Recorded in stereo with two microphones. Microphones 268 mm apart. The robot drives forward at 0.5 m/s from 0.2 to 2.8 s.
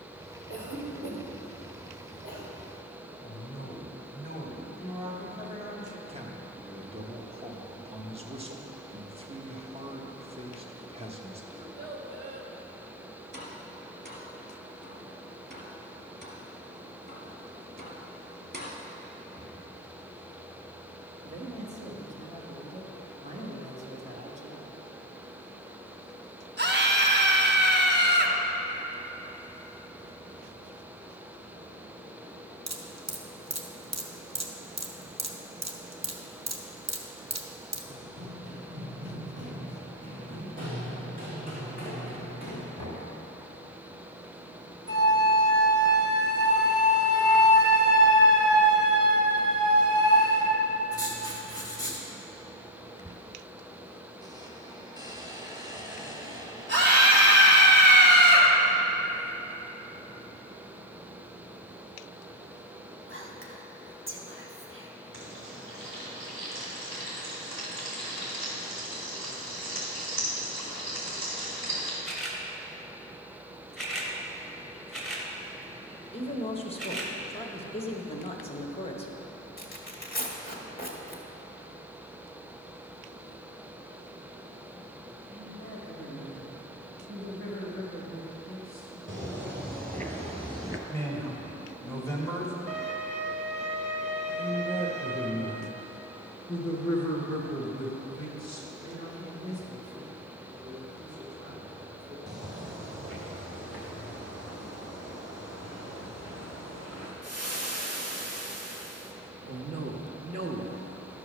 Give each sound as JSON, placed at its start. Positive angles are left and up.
{"t": 0.5, "sound": "a cough", "side_deg": -60, "distance_m": 3.0}
{"t": 3.2, "sound": "a man speaking", "side_deg": 25, "distance_m": 1.9}
{"t": 4.8, "sound": "a woman speaking", "side_deg": -10, "distance_m": 2.0}
{"t": 6.1, "sound": "a man speaking", "side_deg": -20, "distance_m": 1.1}
{"t": 11.5, "sound": "a child speaking", "side_deg": -35, "distance_m": 1.5}
{"t": 13.3, "sound": "tapping", "side_deg": -40, "distance_m": 2.5}
{"t": 19.4, "sound": "a cupboard door", "side_deg": -50, "distance_m": 3.5}
{"t": 21.2, "sound": "a man speaking", "side_deg": -25, "distance_m": 1.4}
{"t": 26.6, "sound": "a scream", "side_deg": -40, "distance_m": 1.0}
{"t": 32.7, "sound": "dripping", "side_deg": -75, "distance_m": 0.8}
{"t": 37.9, "sound": "running footsteps", "side_deg": -25, "distance_m": 1.9}
{"t": 42.8, "sound": "knocking", "side_deg": -70, "distance_m": 2.5}
{"t": 44.9, "sound": "a flute", "side_deg": -60, "distance_m": 2.5}
{"t": 50.9, "sound": "writing", "side_deg": 15, "distance_m": 1.7}
{"t": 53.0, "sound": "a squeak", "side_deg": -15, "distance_m": 0.8}
{"t": 56.7, "sound": "a scream", "side_deg": -40, "distance_m": 3.5}
{"t": 63.1, "sound": "whispering", "side_deg": -50, "distance_m": 1.2}
{"t": 65.1, "sound": "frying", "side_deg": -80, "distance_m": 3.5}
{"t": 72.0, "sound": "a camera shutter", "side_deg": -60, "distance_m": 1.8}
{"t": 76.1, "sound": "a woman speaking", "side_deg": 20, "distance_m": 1.0}
{"t": 79.6, "sound": "tearing paper", "side_deg": 35, "distance_m": 1.3}
{"t": 85.3, "sound": "a man speaking", "side_deg": -35, "distance_m": 1.5}
{"t": 89.1, "sound": "footsteps", "side_deg": -50, "distance_m": 1.4}
{"t": 90.9, "sound": "a man speaking", "side_deg": 10, "distance_m": 2.0}
{"t": 92.7, "sound": "a violin", "side_deg": -60, "distance_m": 2.0}
{"t": 94.3, "sound": "a man speaking", "side_deg": 15, "distance_m": 1.1}
{"t": 98.8, "sound": "a man speaking", "side_deg": -55, "distance_m": 3.0}
{"t": 102.3, "sound": "footsteps", "side_deg": -40, "distance_m": 1.5}
{"t": 107.2, "sound": "frying", "side_deg": -65, "distance_m": 1.1}
{"t": 109.4, "sound": "a man speaking", "side_deg": -70, "distance_m": 1.3}